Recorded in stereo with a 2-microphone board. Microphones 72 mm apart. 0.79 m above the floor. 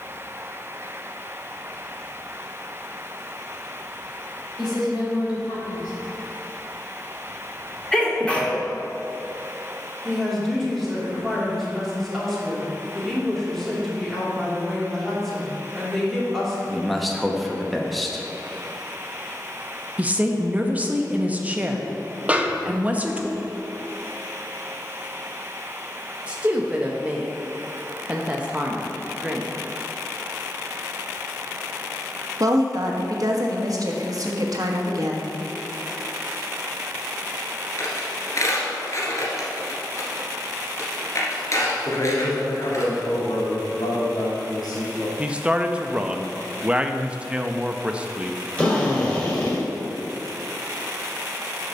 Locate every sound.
4.6 s a woman speaking: 75° left (ahead or behind), 3 m
7.9 s a sneeze: 15° left (ahead or behind), 1.8 m
10.1 s a woman speaking: 5° left (ahead or behind), 2.5 m
16.7 s a man speaking: centre (ahead or behind), 0.9 m
20.0 s a woman speaking: 20° right (ahead or behind), 0.7 m
22.3 s a snare drum: 20° right (ahead or behind), 0.5 m
26.3 s a woman speaking: 15° right (ahead or behind), 0.7 m
32.4 s a woman speaking: 55° right (ahead or behind), 1.2 m
37.8 s a squeak: 45° left (ahead or behind), 1.9 m
41.9 s a man speaking: 60° left (ahead or behind), 1.5 m
45.2 s a man speaking: 15° right (ahead or behind), 0.5 m
48.6 s a drill: 15° left (ahead or behind), 2.0 m